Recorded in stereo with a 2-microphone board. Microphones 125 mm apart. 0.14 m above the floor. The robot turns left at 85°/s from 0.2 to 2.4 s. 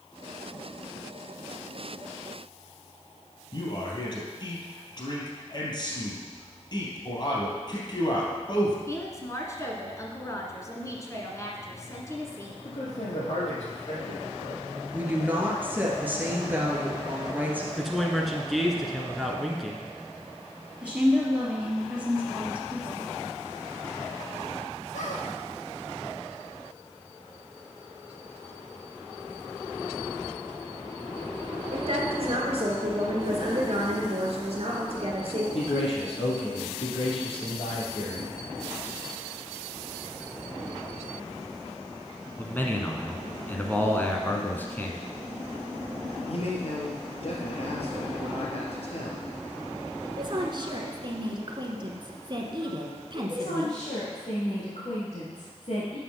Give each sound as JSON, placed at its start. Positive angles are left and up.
{"t": 3.5, "sound": "a man speaking", "side_deg": 40, "distance_m": 3.0}
{"t": 8.9, "sound": "a woman speaking", "side_deg": 25, "distance_m": 1.6}
{"t": 12.7, "sound": "a man speaking", "side_deg": 60, "distance_m": 3.5}
{"t": 14.9, "sound": "a woman speaking", "side_deg": -15, "distance_m": 2.0}
{"t": 17.8, "sound": "a woman speaking", "side_deg": 0, "distance_m": 1.4}
{"t": 20.8, "sound": "a woman speaking", "side_deg": -10, "distance_m": 2.5}
{"t": 24.9, "sound": "a squeak", "side_deg": 75, "distance_m": 3.0}
{"t": 31.7, "sound": "a woman speaking", "side_deg": -45, "distance_m": 2.0}
{"t": 35.5, "sound": "a man speaking", "side_deg": 50, "distance_m": 3.5}
{"t": 42.4, "sound": "a man speaking", "side_deg": 15, "distance_m": 1.3}
{"t": 46.3, "sound": "a man speaking", "side_deg": 55, "distance_m": 2.5}
{"t": 50.0, "sound": "a woman speaking", "side_deg": -40, "distance_m": 1.3}
{"t": 53.1, "sound": "a woman speaking", "side_deg": 60, "distance_m": 3.5}